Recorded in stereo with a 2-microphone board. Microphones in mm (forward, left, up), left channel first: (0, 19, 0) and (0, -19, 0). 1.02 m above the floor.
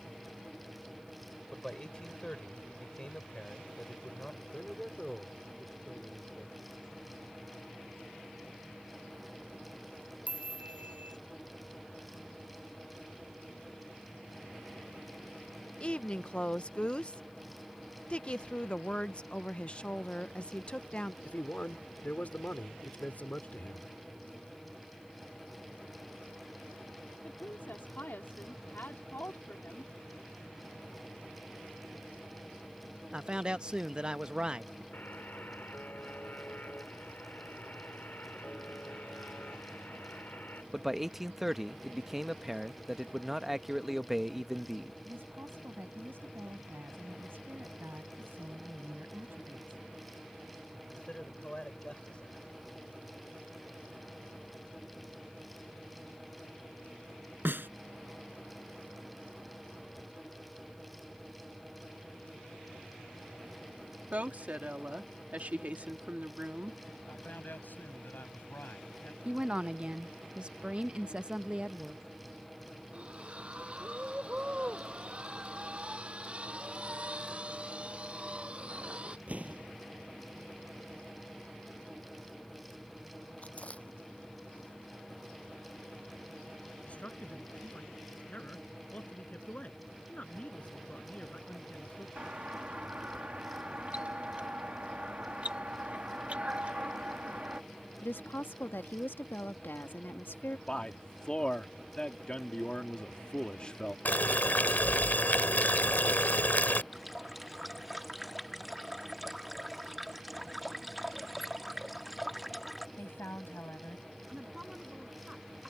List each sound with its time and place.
1.5 s a man speaking: 20° left (ahead or behind)
4.5 s a man speaking: 15° left (ahead or behind)
10.3 s a chime: 50° right (ahead or behind)
15.8 s a woman speaking: 35° left (ahead or behind)
21.2 s a man speaking: 45° left (ahead or behind)
27.2 s a woman speaking: 70° left (ahead or behind)
33.1 s a man speaking: 30° right (ahead or behind)
34.9 s a buzzer: 60° left (ahead or behind)
40.7 s a man speaking: 5° right (ahead or behind)
45.0 s a woman speaking: 85° right
50.7 s a man speaking: 30° left (ahead or behind)
57.5 s a snare drum: 75° right (ahead or behind)
64.1 s a woman speaking: 50° right (ahead or behind)
67.1 s a man speaking: 60° left (ahead or behind)
69.2 s a woman speaking: 30° right (ahead or behind)
72.9 s a splash: 35° right (ahead or behind)
79.3 s an explosion: 45° right (ahead or behind)
83.4 s chewing: 35° left (ahead or behind)
86.9 s a man speaking: 35° left (ahead or behind)
92.2 s a doorbell: 35° right (ahead or behind)
98.0 s a woman speaking: 80° left
100.7 s a man speaking: 30° left (ahead or behind)
104.0 s boiling: 55° left (ahead or behind)
106.9 s a running tap: centre (ahead or behind)
113.0 s a woman speaking: 85° left
114.3 s a woman speaking: 15° right (ahead or behind)